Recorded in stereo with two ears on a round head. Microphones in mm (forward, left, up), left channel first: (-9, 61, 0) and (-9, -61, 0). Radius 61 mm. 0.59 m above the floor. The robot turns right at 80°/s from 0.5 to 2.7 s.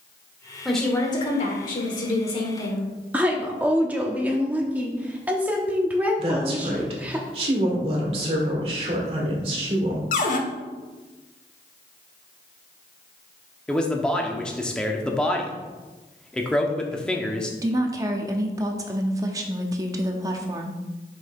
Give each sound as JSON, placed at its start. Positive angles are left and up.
{"t": 0.7, "sound": "a woman speaking", "azimuth_deg": -5, "distance_m": 1.4}
{"t": 3.1, "sound": "a woman speaking", "side_deg": -10, "distance_m": 0.7}
{"t": 6.2, "sound": "a woman speaking", "side_deg": -45, "distance_m": 1.8}
{"t": 10.1, "sound": "a cupboard door", "side_deg": 55, "distance_m": 0.8}
{"t": 13.7, "sound": "a man speaking", "side_deg": 5, "distance_m": 0.8}
{"t": 17.6, "sound": "a woman speaking", "side_deg": -25, "distance_m": 0.7}